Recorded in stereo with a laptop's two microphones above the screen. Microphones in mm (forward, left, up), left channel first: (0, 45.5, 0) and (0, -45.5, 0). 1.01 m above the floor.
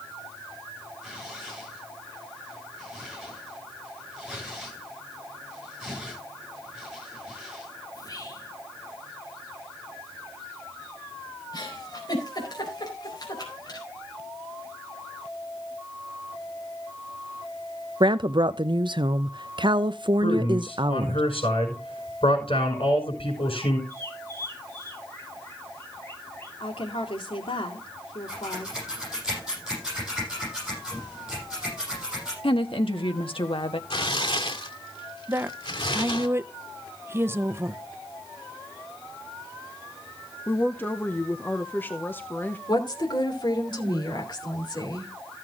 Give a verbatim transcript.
Grandpa brought the news home. California Prudence, is ours. On her side, brought down all the people she... I can hardly say that, he replied. Kenneth interviewed Mister Webb. There, I knew it. He is over. We worked over you with artificial respiration. What's the good of freedom to me, Your Excellency?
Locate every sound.
1.0 s tearing paper: 10° right (ahead or behind), 8 m
7.9 s whispering: 45° left (ahead or behind), 3 m
11.5 s a giggle: 50° left (ahead or behind), 4 m
18.0 s a woman speaking: 60° right (ahead or behind), 0.5 m
20.2 s a man speaking: 80° left, 5.5 m
23.9 s a bird: 20° left (ahead or behind), 9.5 m
26.6 s a woman speaking: 80° left, 3 m
28.3 s scissors: 10° right (ahead or behind), 7 m
32.4 s a woman speaking: 75° left (ahead or behind), 1.4 m
33.9 s tearing paper: 75° left (ahead or behind), 2 m
35.3 s a woman speaking: 25° right (ahead or behind), 0.7 m
40.5 s a woman speaking: 20° left (ahead or behind), 0.7 m
42.7 s a woman speaking: 50° left (ahead or behind), 3 m